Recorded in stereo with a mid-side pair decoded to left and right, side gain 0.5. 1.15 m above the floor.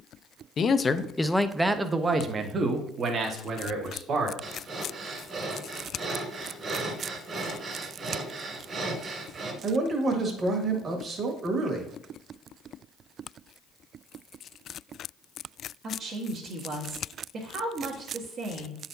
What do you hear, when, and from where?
0.6 s a man speaking: 45° left, 0.6 m; by 4.3 s 60° right, 1.8 m
4.4 s breathing: 45° right, 2 m
9.6 s a man speaking: 45° right, 1.7 m
15.8 s a woman speaking: 55° right, 1.2 m